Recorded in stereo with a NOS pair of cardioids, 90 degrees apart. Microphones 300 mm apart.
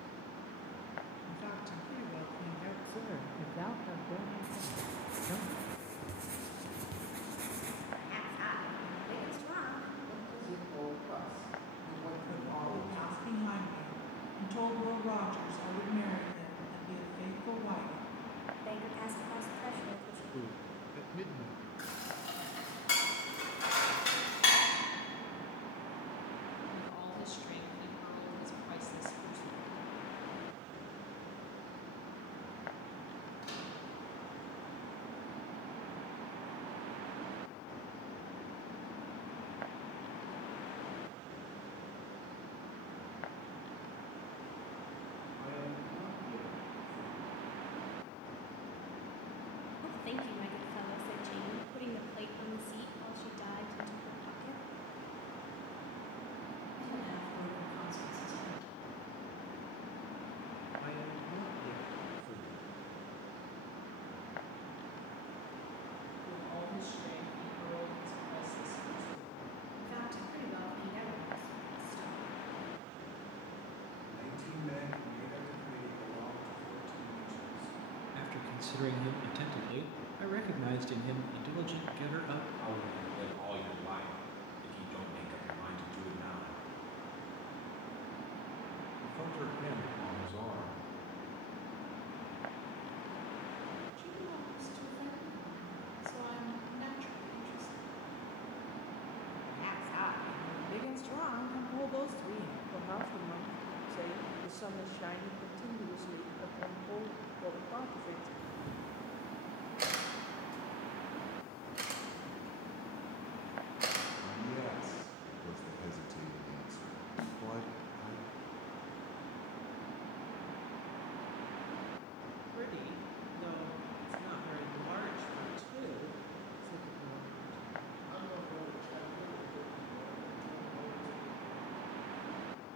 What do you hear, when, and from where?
1.3 s a woman speaking: 30° left, 0.8 m
2.9 s a man speaking: 5° left, 0.7 m
4.4 s writing: 35° right, 0.9 m
7.9 s a woman speaking: 35° left, 1.2 m
10.1 s a man speaking: 5° right, 3.5 m
12.2 s a woman speaking: 25° left, 1.8 m
18.6 s a woman speaking: 5° left, 1.1 m
20.3 s a man speaking: 5° left, 0.7 m
21.8 s dishes clattering: 45° left, 1.8 m
26.7 s a woman speaking: 65° left, 1.0 m
33.4 s a microwave: 35° left, 2.5 m
45.4 s a man speaking: 15° right, 2 m
49.8 s a woman speaking: 25° left, 0.9 m
56.8 s a woman speaking: 10° left, 4 m
60.8 s a man speaking: 30° left, 1.2 m
66.2 s a woman speaking: 5° left, 3 m
69.8 s a woman speaking: 30° right, 2 m
74.0 s a man speaking: straight ahead, 3.5 m
78.2 s a man speaking: 70° right, 0.9 m
82.6 s a man speaking: 5° right, 3 m
89.0 s a man speaking: 5° right, 2 m
94.0 s a woman speaking: 20° right, 1.5 m
99.4 s a woman speaking: 20° left, 0.6 m
102.7 s a woman speaking: 10° left, 0.8 m
108.4 s a camera shutter: 30° right, 1.0 m
114.2 s a man speaking: 10° left, 0.9 m
117.2 s a snare drum: 60° left, 0.9 m
122.5 s a woman speaking: 35° right, 1.1 m
128.1 s a man speaking: 15° right, 3 m